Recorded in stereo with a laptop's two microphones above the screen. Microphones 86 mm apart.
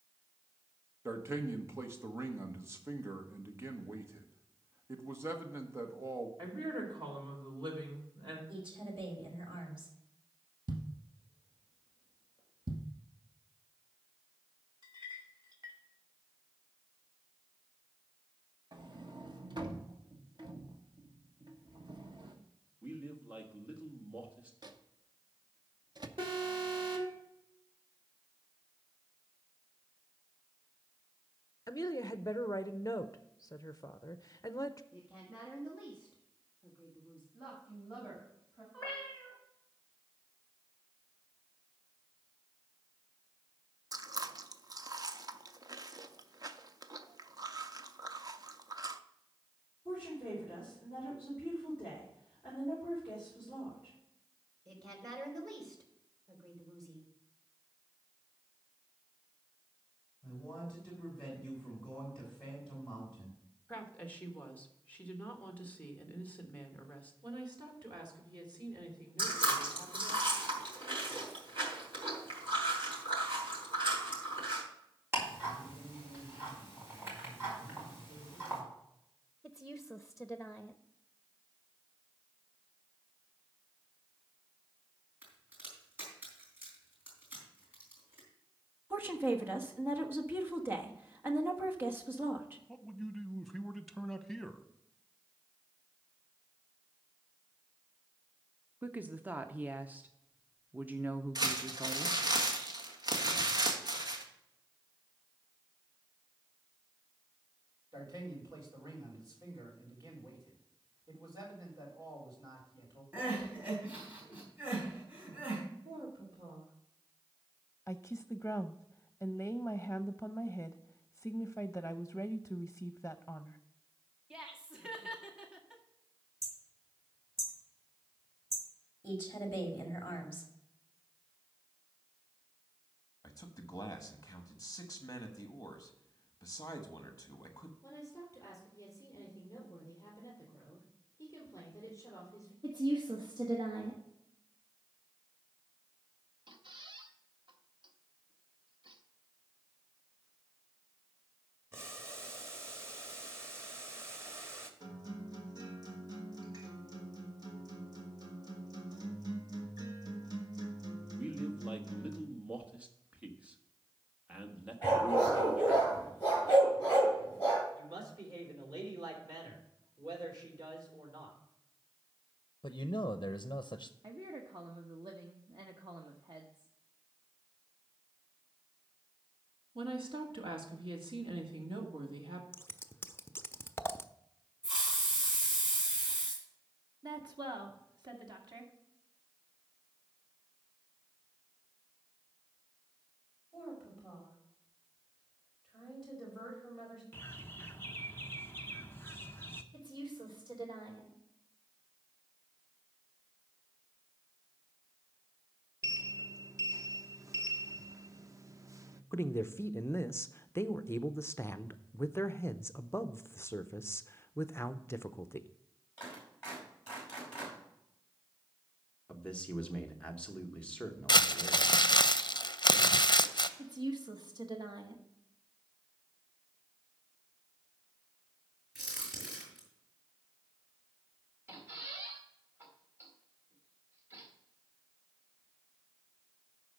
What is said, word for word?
D'Artagnan placed the ring on his finger and again waited. It was evident that all... I reared a column of the living and... Each had a babe in her arms. We live like little modest... Amelia had better write a note, said her father, and let... It can't matter in the least. Agreed the ruse. Bluff, you lubber. Fortune favoured us in that it was a beautiful day, and the number of guests was large. It can't matter in the least, agreed the woozy. I wanted to prevent you from going to Phantom Mountain. Cracked as she was, she did not want to see an innocent man arrested. When I stopped to ask if he had seen anything noteworthy happen, it's useless to deny it. Fortune favoured us in that it was a beautiful day, and the number of guests was large. What would you do if he were to turn up here? Quick as the thought, he asked, would you know who killed your father? D'Artagnan placed the ring on his finger and again waited. It was evident that all was not yet over. Poor Papa. I kissed the ground, and laying my hand upon my head, signified that I was ready to receive that honor. Yes! Each had a babe in her arms. I took the glass and counted six men at the oars. Besides one or two, I could... When I stopped to ask if he had seen anything noteworthy happen at the Grove, he complained that it shut off his... It's useless to deny it. Like little modest pigs, and let them You must behave in a ladylike manner, whether she does or not. But you know there is no such... I reared a column of the living and a column of heads. When I stopped to ask if he had seen anything noteworthy happen... That's well, said the doctor. Poor Papa. Trying to divert her mother's... It's useless to deny it. Putting their feet in this, they were able to stand with their heads above the surface without difficulty. Of this he was made absolutely certain of. It's useless to deny it.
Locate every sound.
1.1 s a man speaking: 30° right (ahead or behind), 1.2 m
6.4 s a woman speaking: 65° right (ahead or behind), 4.5 m
8.5 s a woman speaking: 80° right, 4 m
10.7 s a thud: 55° right (ahead or behind), 1.8 m
14.8 s a clink: 55° right (ahead or behind), 2.5 m
18.7 s a sliding door: 60° right (ahead or behind), 1.4 m
22.8 s a man speaking: 20° right (ahead or behind), 1.5 m
24.6 s a microwave: 55° right (ahead or behind), 0.8 m
26.2 s an alarm: 70° right (ahead or behind), 2.5 m
31.7 s a woman speaking: 40° left (ahead or behind), 0.5 m
34.9 s a woman speaking: 20° right (ahead or behind), 1.8 m
37.3 s a woman speaking: 5° right (ahead or behind), 5 m
38.7 s a cat meowing: 10° left (ahead or behind), 5.5 m
43.9 s chewing: 45° right (ahead or behind), 0.6 m
49.9 s a woman speaking: 10° right (ahead or behind), 5 m
54.6 s a woman speaking: 50° right (ahead or behind), 4.5 m
60.2 s a man speaking: 10° left (ahead or behind), 6 m
63.7 s a woman speaking: 20° left (ahead or behind), 1.3 m
67.2 s a woman speaking: 55° right (ahead or behind), 3.5 m
69.2 s chewing: 75° right (ahead or behind), 4.5 m
75.1 s ticking: 25° right (ahead or behind), 3.5 m
79.4 s a woman speaking: centre (ahead or behind), 0.7 m
85.2 s a crack: 20° right (ahead or behind), 4 m
88.9 s a woman speaking: 25° right (ahead or behind), 1.2 m
92.7 s a man speaking: centre (ahead or behind), 1.1 m
98.8 s a woman speaking: 20° right (ahead or behind), 0.6 m
101.3 s crumpling: 50° right (ahead or behind), 1.5 m
107.9 s a man speaking: 45° right (ahead or behind), 3.5 m
113.1 s crying: 15° right (ahead or behind), 3.5 m
115.8 s a woman speaking: 70° right (ahead or behind), 2.5 m
117.9 s a woman speaking: 20° left (ahead or behind), 0.6 m
124.3 s laughter: 10° right (ahead or behind), 1.8 m
126.4 s hammering: 40° left (ahead or behind), 1.7 m
129.0 s a woman speaking: 25° left (ahead or behind), 2 m
133.2 s a man speaking: 40° left (ahead or behind), 1.3 m
137.8 s a woman speaking: 35° left (ahead or behind), 4 m
142.6 s a woman speaking: 50° right (ahead or behind), 1.6 m
146.5 s a squeak: 70° right (ahead or behind), 1.0 m
151.7 s boiling: 30° right (ahead or behind), 1.7 m
154.8 s a guitar: 50° right (ahead or behind), 2 m
161.2 s a man speaking: 15° right (ahead or behind), 1.2 m
164.8 s a dog barking: 20° left (ahead or behind), 6 m
167.7 s a woman speaking: 50° right (ahead or behind), 3.5 m
172.6 s a man speaking: 55° left (ahead or behind), 0.5 m
174.0 s a woman speaking: 60° right (ahead or behind), 1.0 m
179.8 s a woman speaking: 80° right, 2 m
182.5 s scissors: 25° left (ahead or behind), 0.5 m
184.6 s a hiss: 5° right (ahead or behind), 2.5 m
187.0 s a woman speaking: 55° right (ahead or behind), 2 m
193.5 s a woman speaking: centre (ahead or behind), 5 m
197.1 s a bird: 25° left (ahead or behind), 0.6 m
199.7 s a woman speaking: 65° right (ahead or behind), 3.5 m
205.8 s a sliding door: 40° right (ahead or behind), 0.7 m
209.1 s a man speaking: 30° left (ahead or behind), 0.5 m
216.0 s a clap: 20° left (ahead or behind), 5.5 m
219.1 s a man speaking: 15° left (ahead or behind), 1.0 m
221.1 s crumpling: 60° left (ahead or behind), 0.5 m
223.6 s a woman speaking: 55° right (ahead or behind), 1.4 m
228.8 s a crack: centre (ahead or behind), 6.5 m
231.5 s a squeak: 30° right (ahead or behind), 1.8 m